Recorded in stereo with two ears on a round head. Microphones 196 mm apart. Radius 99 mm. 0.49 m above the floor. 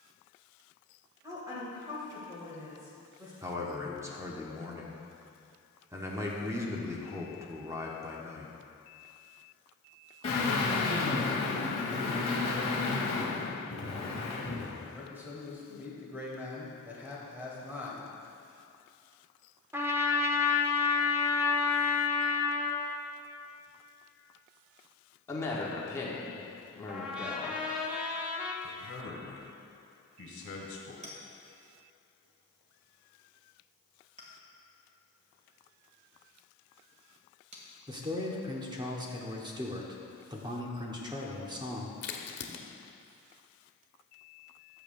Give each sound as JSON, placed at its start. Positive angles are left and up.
{"t": 1.2, "sound": "a woman speaking", "side_deg": -15, "distance_m": 2.5}
{"t": 3.4, "sound": "a man speaking", "side_deg": -15, "distance_m": 0.8}
{"t": 10.2, "sound": "a drill", "side_deg": 25, "distance_m": 2.5}
{"t": 14.9, "sound": "a man speaking", "side_deg": -10, "distance_m": 1.8}
{"t": 19.7, "sound": "a trumpet", "side_deg": -10, "distance_m": 0.9}
{"t": 25.3, "sound": "a woman speaking", "side_deg": 15, "distance_m": 1.3}
{"t": 26.9, "sound": "a trumpet", "side_deg": -5, "distance_m": 1.1}
{"t": 28.6, "sound": "a man speaking", "side_deg": 60, "distance_m": 2.0}
{"t": 31.0, "sound": "a clink", "side_deg": -35, "distance_m": 1.5}
{"t": 37.9, "sound": "a man speaking", "side_deg": -20, "distance_m": 0.9}
{"t": 42.0, "sound": "a crack", "side_deg": 55, "distance_m": 1.0}